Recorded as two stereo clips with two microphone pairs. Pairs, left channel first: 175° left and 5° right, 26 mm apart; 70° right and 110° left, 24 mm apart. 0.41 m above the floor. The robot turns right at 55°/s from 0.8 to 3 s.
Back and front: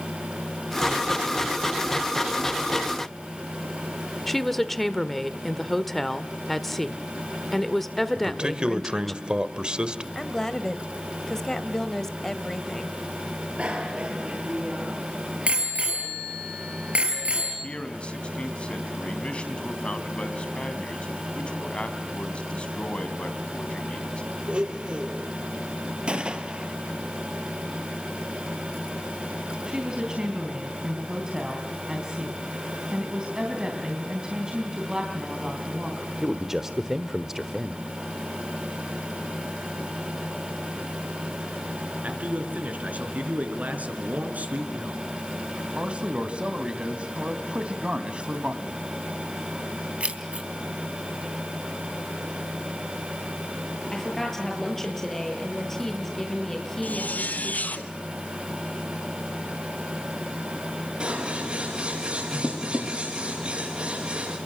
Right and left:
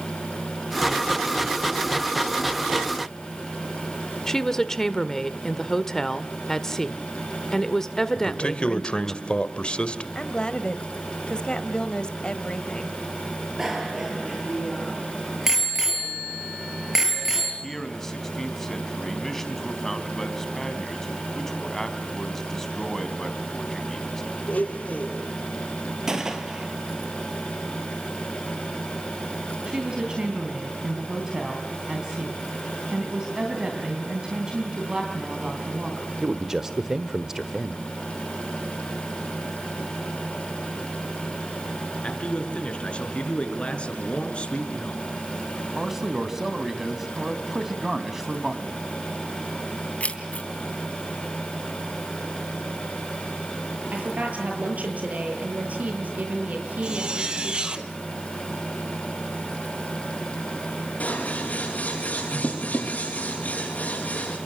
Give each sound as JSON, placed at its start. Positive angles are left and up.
{"t": 4.3, "sound": "a woman speaking", "azimuth_deg": -110, "distance_m": 1.4}
{"t": 8.2, "sound": "a man speaking", "azimuth_deg": -45, "distance_m": 1.8}
{"t": 10.2, "sound": "a woman speaking", "azimuth_deg": -115, "distance_m": 1.7}
{"t": 13.6, "sound": "a bicycle bell", "azimuth_deg": 40, "distance_m": 6.0}
{"t": 17.6, "sound": "a man speaking", "azimuth_deg": -140, "distance_m": 3.5}
{"t": 24.5, "sound": "a blender", "azimuth_deg": -55, "distance_m": 4.5}
{"t": 26.1, "sound": "a gunshot", "azimuth_deg": 45, "distance_m": 2.5}
{"t": 29.6, "sound": "a woman speaking", "azimuth_deg": 55, "distance_m": 3.5}
{"t": 36.2, "sound": "a man speaking", "azimuth_deg": 55, "distance_m": 1.3}
{"t": 42.0, "sound": "a man speaking", "azimuth_deg": -25, "distance_m": 4.0}
{"t": 45.8, "sound": "a man speaking", "azimuth_deg": 35, "distance_m": 2.5}
{"t": 50.0, "sound": "keys jangling", "azimuth_deg": -45, "distance_m": 2.5}
{"t": 53.9, "sound": "a woman speaking", "azimuth_deg": 95, "distance_m": 7.5}
{"t": 56.8, "sound": "a zipper", "azimuth_deg": 165, "distance_m": 1.7}
{"t": 61.0, "sound": "scissors", "azimuth_deg": -55, "distance_m": 7.0}